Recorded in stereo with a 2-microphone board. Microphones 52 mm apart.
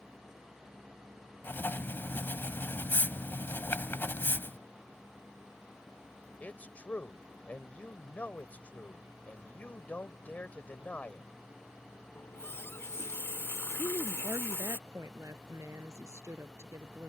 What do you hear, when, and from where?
1.4 s writing: 45° left (ahead or behind)
6.4 s a man speaking: 30° left (ahead or behind)
12.2 s a running tap: 55° left (ahead or behind)
13.8 s a woman speaking: 75° right (ahead or behind)